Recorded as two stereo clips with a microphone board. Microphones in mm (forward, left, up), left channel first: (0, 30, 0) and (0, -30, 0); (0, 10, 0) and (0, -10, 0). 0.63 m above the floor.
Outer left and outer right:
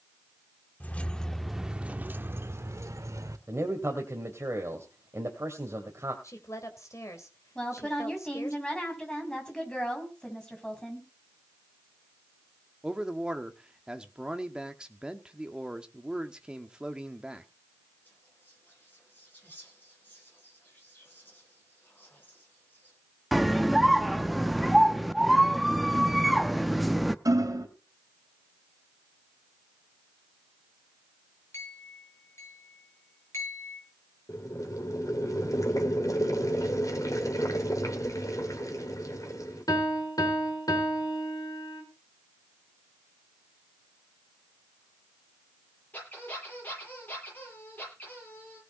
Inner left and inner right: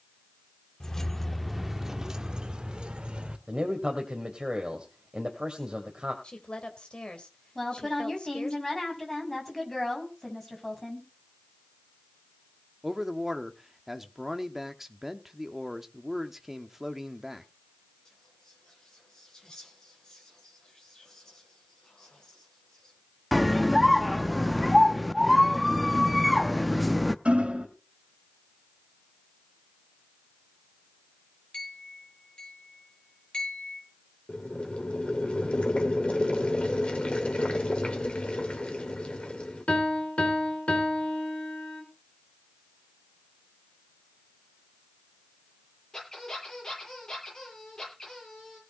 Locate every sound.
0.8 s keys jangling: 25° left (ahead or behind), 0.8 m; by 3.4 s 65° right (ahead or behind), 1.2 m
3.5 s a man speaking: 45° right (ahead or behind), 2.5 m
6.2 s a woman speaking: 55° left (ahead or behind), 3 m
7.5 s a woman speaking: 15° left (ahead or behind), 5.5 m
12.8 s a man speaking: 15° right (ahead or behind), 1.3 m
18.1 s whispering: 30° left (ahead or behind), 8 m
23.3 s a scream: centre (ahead or behind), 0.5 m
27.2 s hammering: 80° right, 2.5 m
31.5 s a clink: 45° left (ahead or behind), 7.5 m
34.3 s boiling: 65° left (ahead or behind), 2.5 m
39.7 s a piano: 80° left, 4 m
45.9 s a squeak: 30° left (ahead or behind), 9.5 m